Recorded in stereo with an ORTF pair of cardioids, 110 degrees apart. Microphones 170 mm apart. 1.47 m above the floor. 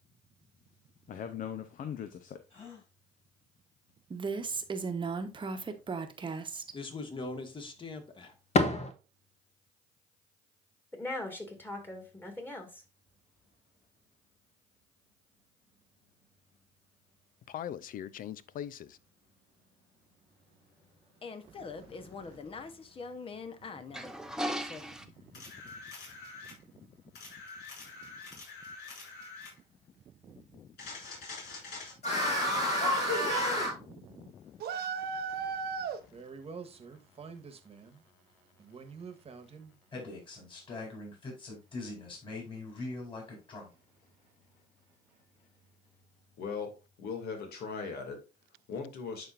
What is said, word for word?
I have known of hundreds of such. This is a non-profit broadcast. This was known as the Stamp Act. But now she could talk of nothing else. Pilots here change places. And Philip is one of the nicest young men I know. So sir, find this man, and when you have found him... Headaches and staggering fits of dizziness made me reel like a drum. Well, we'll have a try at it. Won't do us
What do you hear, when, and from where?
1.1 s a man speaking: 50° left, 0.8 m
2.5 s a gasp: 30° left, 6 m
4.1 s a woman speaking: 30° right, 1.1 m
6.7 s a man speaking: 30° left, 1.7 m
8.6 s a door slam: 40° left, 0.9 m
10.9 s a woman speaking: 10° left, 2 m
17.4 s a man speaking: 55° left, 0.6 m
21.2 s a woman speaking: 35° left, 1.0 m
23.9 s a toilet flushing: 5° right, 0.8 m
25.3 s a camera shutter: 70° left, 4.5 m
32.0 s a scream: 40° left, 1.8 m
34.6 s a shout: 70° right, 1.2 m
36.1 s a man speaking: 35° right, 1.3 m
39.9 s a man speaking: 30° left, 4.5 m
46.4 s a man speaking: 70° left, 2.5 m